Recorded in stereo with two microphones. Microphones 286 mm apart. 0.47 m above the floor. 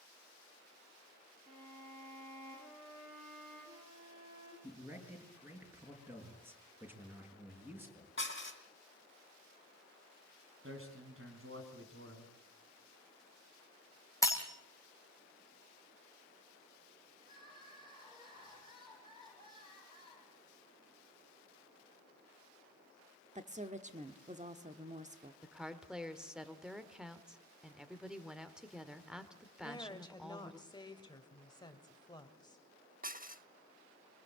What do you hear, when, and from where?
1.5 s a violin: 20° right (ahead or behind), 7 m
4.6 s a man speaking: 5° right (ahead or behind), 6.5 m
8.2 s dishes clattering: 45° left (ahead or behind), 3 m
10.6 s a man speaking: 50° right (ahead or behind), 5 m
14.2 s breaking glass: 10° left (ahead or behind), 2.5 m
17.2 s crying: 15° right (ahead or behind), 10 m
23.4 s a woman speaking: 25° right (ahead or behind), 1.2 m
25.4 s a woman speaking: 5° right (ahead or behind), 1.7 m
29.6 s a woman speaking: 15° left (ahead or behind), 2 m
33.0 s dishes clattering: 30° right (ahead or behind), 0.8 m